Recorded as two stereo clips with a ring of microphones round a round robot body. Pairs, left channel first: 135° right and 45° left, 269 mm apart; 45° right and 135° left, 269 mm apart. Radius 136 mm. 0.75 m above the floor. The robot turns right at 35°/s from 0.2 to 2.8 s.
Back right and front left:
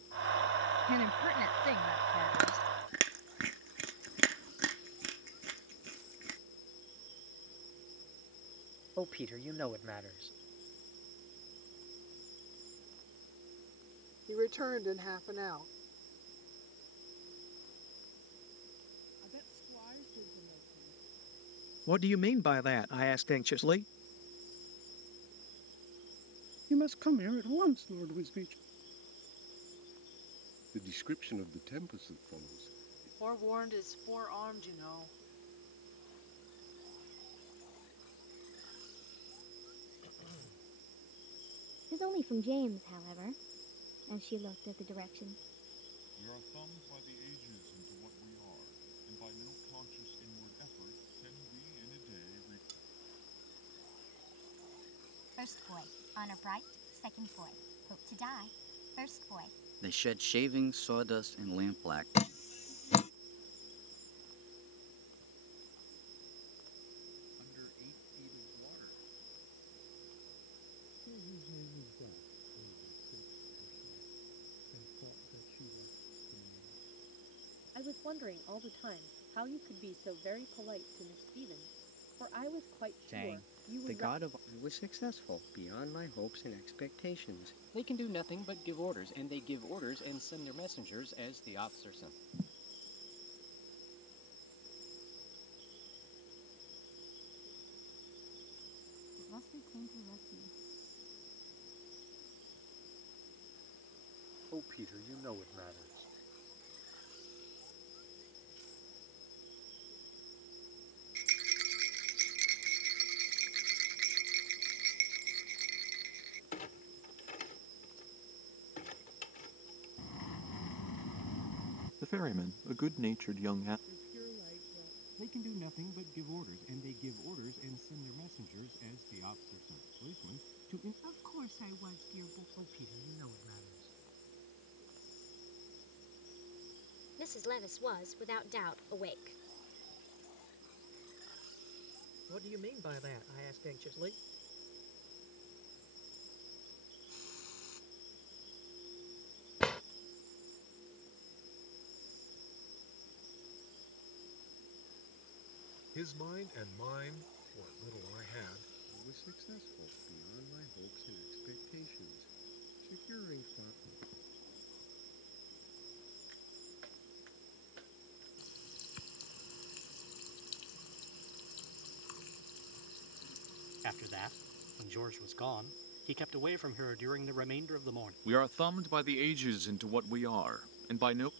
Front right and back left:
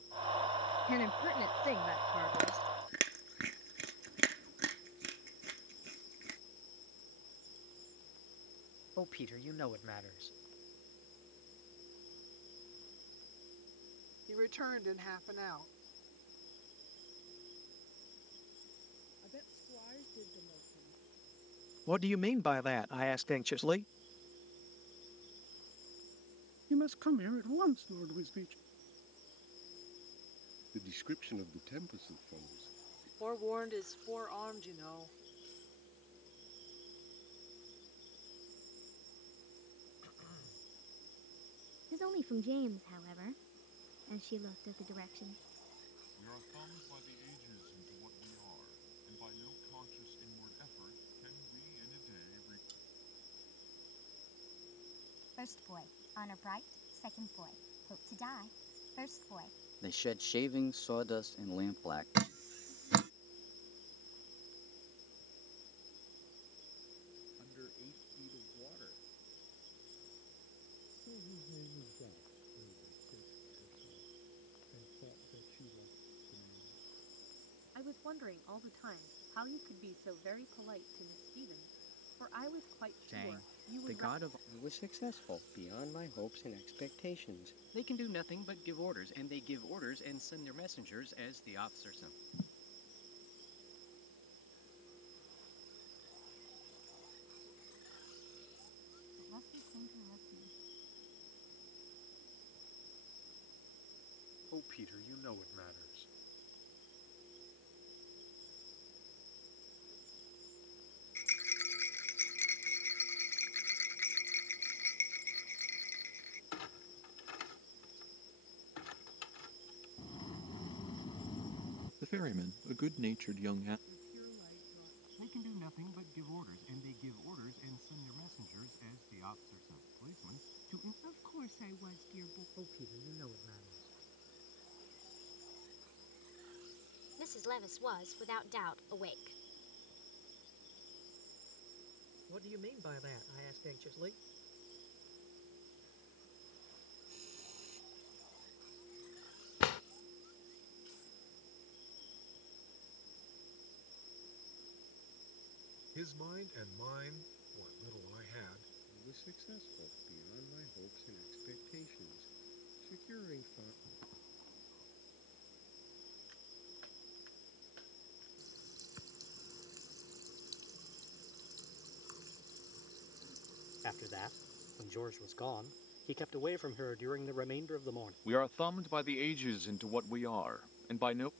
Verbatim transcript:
An impertinent thing, that cat is. Oh, Peter, you know it matters. He returned in half an hour. I bet Squires did the milking. What do you mean by that? I asked anxiously. You must come here at once, Lord Wisbeach. The description of the tempest that follows. Forewarned is forearmed, you know. It's only from James, however, as she looked at the direction. We are thumbed by the ages into what we are, and by no conscious inward effort can we in a day reach. First boy, honor bright. Second boy, hope to die. First boy. They shed shavings, sawdust, and lampblack. Under eight feet of water. Well, his name was Doc, old Shakespeare said, and thought that she liked the name. I was wondering all the time how you could be so very polite to Miss Stevens, for I was quite Dang. sure you would... The god of... I was successful, beyond my hopes and expectations. They can do nothing but give orders, and they give orders and send their messengers as the officer sent. It must be painfully risky. Oh, Peter, you know it matters. The ferryman, a good-natured young man. They can do nothing but give orders, and they give orders and send their messengers as the officer sent policemen to... In of course I was, dear boy. Oh, Peter, you know it matters. Missus Levis was, without doubt, awake. What do you mean by that? I asked anxiously. His mind and mine, what little I had, was successful beyond my hopes and expectations, securing fun. After that, when George was gone, he kept away from her during the remainder of the morning. We are thumbed by the ages into what we are, and by no...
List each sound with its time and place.
0.9 s a woman speaking: 10° left; by 2.7 s 70° left
2.3 s chewing: 70° left; by 6.4 s 85° left
9.0 s a man speaking: 40° right
14.3 s a woman speaking: 120° left
19.2 s a woman speaking: 10° left
21.9 s a man speaking: 135° right
26.7 s a man speaking: 100° left
30.7 s a man speaking: 90° left
33.2 s a woman speaking: 135° right
40.0 s throat clearing: 70° right
41.9 s a woman speaking: 110° left
46.2 s a man speaking: 70° right
52.7 s cutlery clinking: 65° left
55.4 s a woman speaking: 35° left
59.8 s a man speaking: 30° left
62.1 s dripping: 165° left
67.4 s a man speaking: 35° left
71.1 s a man speaking: 95° right
77.8 s a woman speaking: 105° left
83.1 s a man speaking: 100° left
84.5 s a man speaking: 105° right
87.7 s a man speaking: 70° right
92.3 s a thud: 25° right
99.2 s a woman speaking: 145° left
104.5 s a man speaking: 30° right
111.2 s a rattle: 35° left
116.5 s a clunk: 75° right
120.0 s a sliding door: 120° right
122.0 s a man speaking: 120° left
123.9 s a woman speaking: 105° left
125.2 s a man speaking: 110° left
131.0 s a woman speaking: 5° left
132.6 s a man speaking: 60° left
137.2 s a woman speaking: 80° right
142.3 s a man speaking: 90° left
147.1 s a hiss: 155° right
149.6 s a drawer: 50° right
155.9 s a man speaking: straight behind
158.9 s a man speaking: 95° right
163.8 s footsteps: 100° left; by 168.3 s 90° left
168.4 s a running tap: 145° right
173.8 s a man speaking: 35° left
178.2 s a man speaking: 40° left